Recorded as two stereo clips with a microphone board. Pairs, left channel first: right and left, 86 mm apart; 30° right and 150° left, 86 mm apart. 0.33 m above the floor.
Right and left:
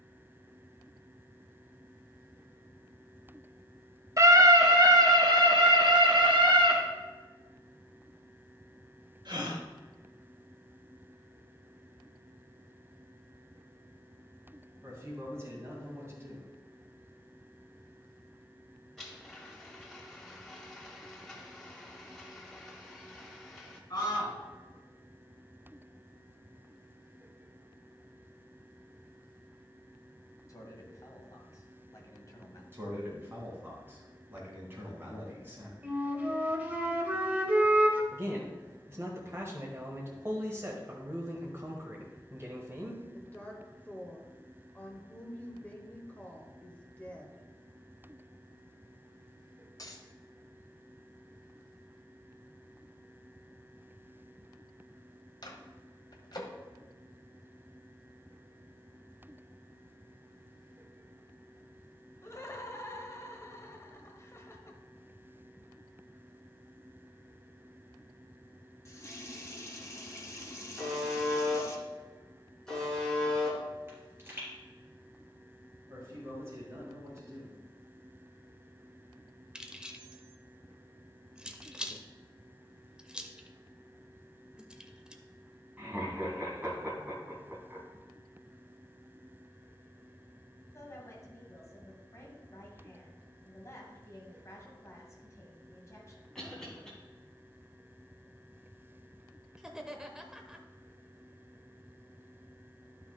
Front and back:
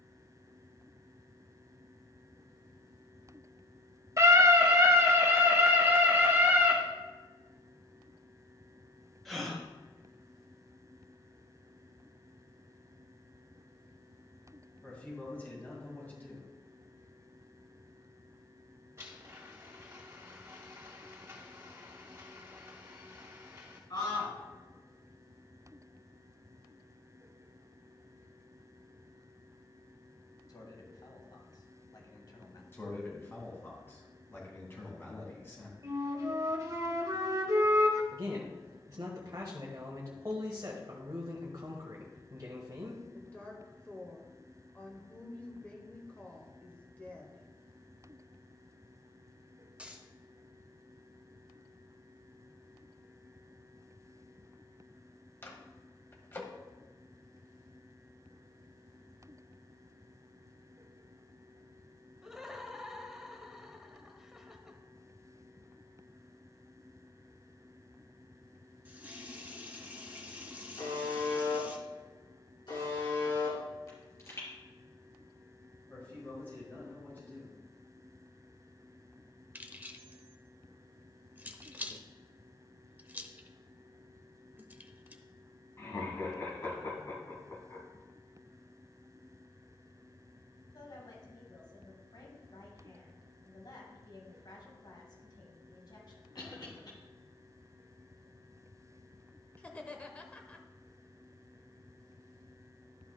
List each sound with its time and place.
4.2 s a scream: 120° left, 1.4 m; by 6.7 s 90° left, 2.5 m
9.2 s a gasp: 60° left, 2 m
14.8 s a man speaking: 40° left, 2.5 m
19.0 s a blender: 175° right, 1.9 m
23.9 s a scream: 50° right, 4 m
30.5 s a man speaking: 50° right, 1.8 m
32.7 s a man speaking: 30° left, 3 m
35.8 s a flute: 150° left, 1.1 m
38.1 s a man speaking: 135° left, 1.2 m
43.1 s a woman speaking: 65° right, 1.4 m
49.8 s a dropped coin: 135° right, 1.4 m
55.4 s a microwave: 85° right, 1.3 m
62.2 s laughter: 125° right, 1.2 m
68.8 s a running tap: 140° right, 1.3 m
70.8 s a buzzer: 5° right, 4 m
73.9 s a pop: 25° left, 4 m
75.9 s a man speaking: 35° left, 4 m
79.5 s keys jangling: 155° left, 0.6 m
85.8 s laughter: 20° left, 3 m
90.7 s a woman speaking: 40° right, 2 m
96.3 s a cough: 10° right, 3 m
99.6 s laughter: 20° left, 0.9 m